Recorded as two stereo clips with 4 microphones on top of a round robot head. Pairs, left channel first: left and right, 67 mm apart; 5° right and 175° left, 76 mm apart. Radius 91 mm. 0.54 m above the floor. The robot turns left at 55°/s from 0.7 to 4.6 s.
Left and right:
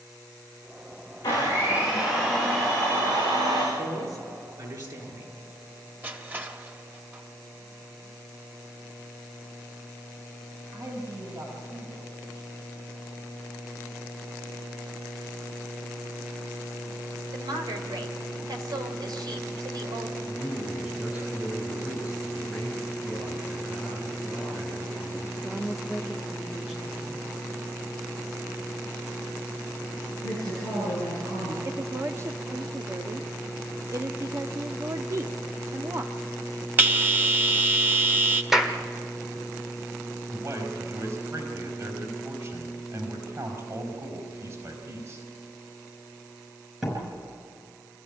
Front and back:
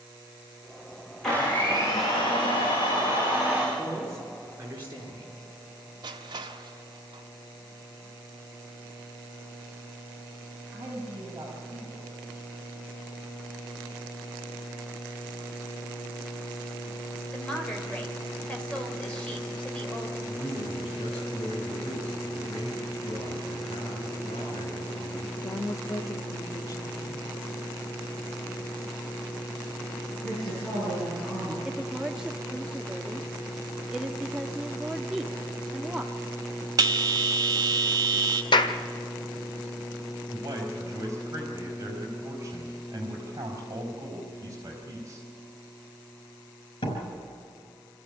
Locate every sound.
1.2 s a blender: 80° left, 9 m; by 3.6 s 55° right, 9 m
3.8 s a woman speaking: 70° right, 8 m; by 5.3 s 120° right, 8 m
6.0 s crushing: 150° right, 1.8 m
10.7 s a man speaking: 115° right, 4 m
17.3 s a woman speaking: 80° right, 3 m
20.2 s a man speaking: 15° right, 7.5 m
25.4 s a woman speaking: straight ahead, 1.4 m
30.2 s a woman speaking: 80° right, 8.5 m
31.6 s a woman speaking: 110° right, 1.1 m
36.8 s a bell: 145° right, 1.6 m
38.5 s a clap: 5° right, 1.3 m
40.3 s a man speaking: 135° right, 5 m
46.8 s a door slam: 5° right, 6 m